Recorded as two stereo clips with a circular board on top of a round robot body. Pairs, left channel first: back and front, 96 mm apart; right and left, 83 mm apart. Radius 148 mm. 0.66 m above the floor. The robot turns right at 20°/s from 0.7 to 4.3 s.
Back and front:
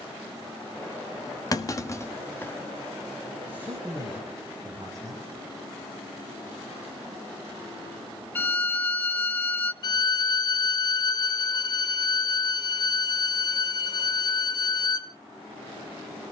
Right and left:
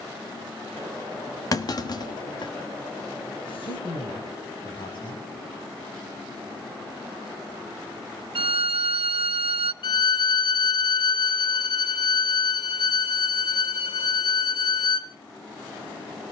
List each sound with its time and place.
1.5 s a clunk: 130° right, 1.8 m; by 2.5 s 110° right, 1.8 m
3.5 s a man speaking: 75° right, 6 m; by 5.2 s 60° right, 6 m
8.3 s a violin: 105° left, 0.5 m
9.8 s a violin: 130° right, 0.5 m